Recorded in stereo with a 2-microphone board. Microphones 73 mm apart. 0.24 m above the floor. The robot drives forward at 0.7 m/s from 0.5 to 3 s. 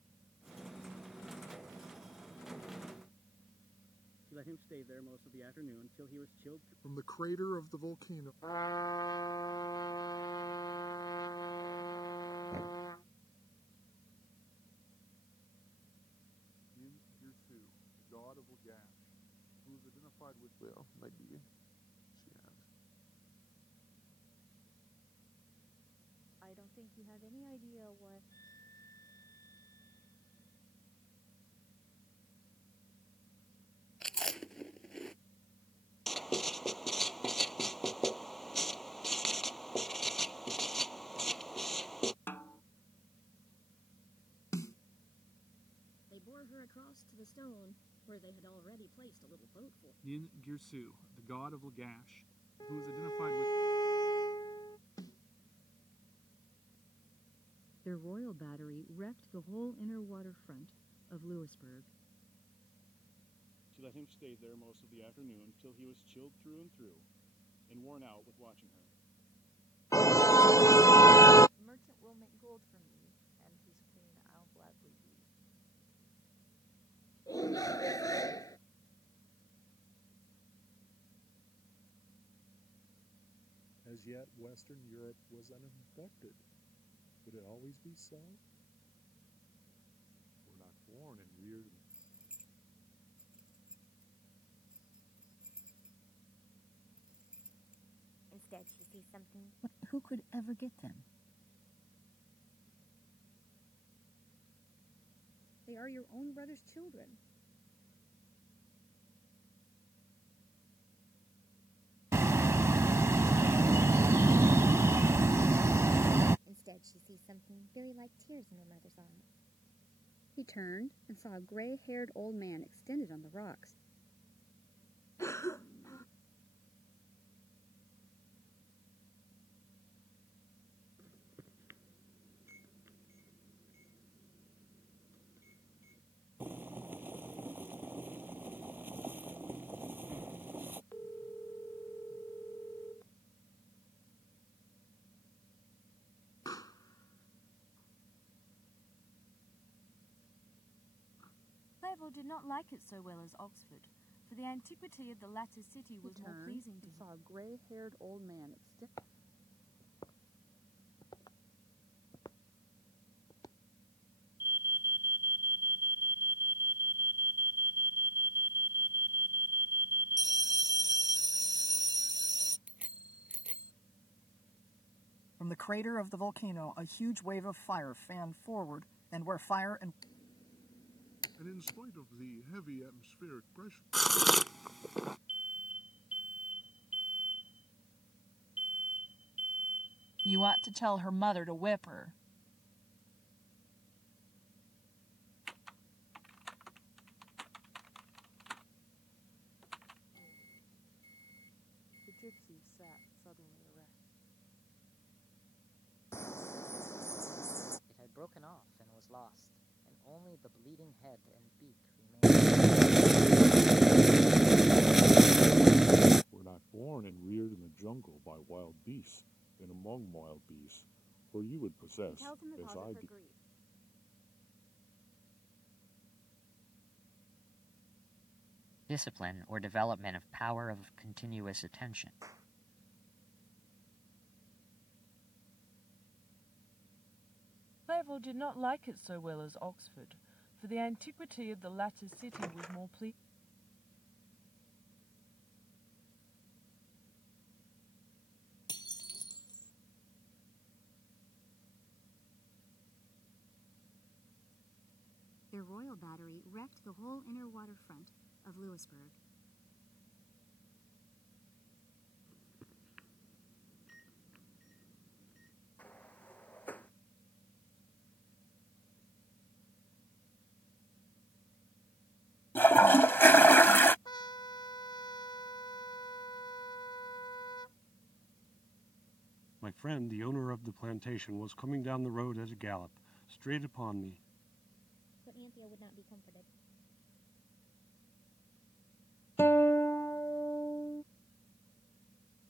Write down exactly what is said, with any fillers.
She let him stay there most of the afternoon until he was chilled from the crater of the volcano. Yirsu, the god of Lagash, who is identified with, well, might be, she has. I don't think you have any idea what... They bore her across to the stone, where they had already placed a little boat for. Nin Girsu, the god of Lagash, who is identified with... Their royal battery wrecked the whole inner waterfront of Louisburg. She let him stay there most of the afternoon until he was chilled through and through and worn out with watching her. The merchant will make gold for me, and his queen I'll gladly be. As yet, Western Europe was uninfected. Would it always be so? We're not born and reared in... Instead, she sees something. But who could ever get them? They are your own brother's children. Instead, she sees something very like tears in her mother's eyes. He turned and saw a gray-haired old man extended on the rocks. Clairvaux did not like it so well as Oxford, for the antiquity of the latter city was more pleasing to him. He saw a grey-haired old man extend. From the crater of the volcano, a huge wave of fire fanned forward, and where fire and And in spite of the heavy atmospheric pressure... You ought to tell her mother to whip her. The gypsy sat suddenly erect. It had broken off and was lost. Only the bleeding head and beak remained. We're not born and reared in the jungle by wild beasts and among wild beasts, or you would possess, as I do. Discipline or development of power of continuous attention. Clairvaux did not like it so well as Oxford, for the antiquity of the latter city was more pleasing. Their royal battery wrecked the whole inner waterfront of Louisburg. My friend, the owner of the plantation, was coming down the road at a gallop, straight upon me. But Anthea would not be comforted.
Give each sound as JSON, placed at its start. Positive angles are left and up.
{"t": 4.3, "sound": "a man speaking", "side_deg": -25}
{"t": 6.8, "sound": "a woman speaking", "side_deg": 60}
{"t": 8.4, "sound": "a trumpet", "side_deg": 60}
{"t": 12.5, "sound": "knocking", "side_deg": -45}
{"t": 16.7, "sound": "a man speaking", "side_deg": 50}
{"t": 20.6, "sound": "a man speaking", "side_deg": 70}
{"t": 26.4, "sound": "a woman speaking", "side_deg": 0}
{"t": 28.3, "sound": "a violin", "side_deg": 50}
{"t": 34.0, "sound": "chewing", "side_deg": 5}
{"t": 36.1, "sound": "writing", "side_deg": 5}
{"t": 42.3, "sound": "a snare drum", "side_deg": 30}
{"t": 44.5, "sound": "a snare drum", "side_deg": 50}
{"t": 46.1, "sound": "a woman speaking", "side_deg": 65}
{"t": 50.0, "sound": "a man speaking", "side_deg": 5}
{"t": 52.6, "sound": "a violin", "side_deg": 70}
{"t": 55.0, "sound": "a snare drum", "side_deg": 55}
{"t": 57.9, "sound": "a woman speaking", "side_deg": 15}
{"t": 63.7, "sound": "a man speaking", "side_deg": -10}
{"t": 69.9, "sound": "a car horn", "side_deg": 45}
{"t": 71.6, "sound": "a woman speaking", "side_deg": -10}
{"t": 77.3, "sound": "a shout", "side_deg": 55}
{"t": 83.8, "sound": "a man speaking", "side_deg": 45}
{"t": 90.5, "sound": "a man speaking", "side_deg": -45}
{"t": 91.9, "sound": "keys jangling", "side_deg": -10}
{"t": 98.3, "sound": "a woman speaking", "side_deg": 20}
{"t": 99.6, "sound": "a man speaking", "side_deg": 35}
{"t": 105.7, "sound": "a woman speaking", "side_deg": 40}
{"t": 112.1, "sound": "a bird", "side_deg": -40}
{"t": 116.5, "sound": "a woman speaking", "side_deg": -60}
{"t": 120.4, "sound": "a woman speaking", "side_deg": 50}
{"t": 125.2, "sound": "a cough", "side_deg": 45}
{"t": 131.0, "sound": "a microwave", "side_deg": -40}
{"t": 136.4, "sound": "boiling", "side_deg": -30}
{"t": 140.9, "sound": "a phone ringing", "side_deg": 35}
{"t": 146.4, "sound": "a pop", "side_deg": 60}
{"t": 151.8, "sound": "a woman speaking", "side_deg": 35}
{"t": 156.0, "sound": "a woman speaking", "side_deg": -55}
{"t": 159.0, "sound": "footsteps", "side_deg": 45}
{"t": 164.4, "sound": "an alarm", "side_deg": 75}
{"t": 170.2, "sound": "a bell", "side_deg": -70}
{"t": 172.7, "sound": "a bicycle bell", "side_deg": -20}
{"t": 175.4, "sound": "a woman speaking", "side_deg": 35}
{"t": 180.0, "sound": "typing on a keyboard", "side_deg": 70}
{"t": 181.4, "sound": "a man speaking", "side_deg": 5}
{"t": 183.9, "sound": "a gasp", "side_deg": 0}
{"t": 185.3, "sound": "an alarm", "side_deg": -15}
{"t": 190.2, "sound": "a woman speaking", "side_deg": 5}
{"t": 195.5, "sound": "typing on a keyboard", "side_deg": 0}
{"t": 200.2, "sound": "a microwave", "side_deg": 65}
{"t": 202.1, "sound": "a woman speaking", "side_deg": 35}
{"t": 206.1, "sound": "a bird", "side_deg": 35}
{"t": 207.9, "sound": "a man speaking", "side_deg": 0}
{"t": 212.2, "sound": "boiling", "side_deg": -5}
{"t": 216.3, "sound": "a man speaking", "side_deg": 35}
{"t": 222.1, "sound": "a woman speaking", "side_deg": -15}
{"t": 228.9, "sound": "a man speaking", "side_deg": -15}
{"t": 232.2, "sound": "a clap", "side_deg": -50}
{"t": 237.9, "sound": "a woman speaking", "side_deg": -20}
{"t": 242.1, "sound": "a microwave", "side_deg": 10}
{"t": 248.7, "sound": "dishes clattering", "side_deg": 75}
{"t": 255.5, "sound": "a woman speaking", "side_deg": 45}
{"t": 262.3, "sound": "a microwave", "side_deg": -5}
{"t": 265.8, "sound": "a sliding door", "side_deg": 20}
{"t": 272.6, "sound": "a toilet flushing", "side_deg": 30}
{"t": 274.1, "sound": "a trumpet", "side_deg": 80}
{"t": 279.6, "sound": "a man speaking", "side_deg": 15}
{"t": 285.3, "sound": "a woman speaking", "side_deg": 70}
{"t": 289.4, "sound": "a guitar", "side_deg": 30}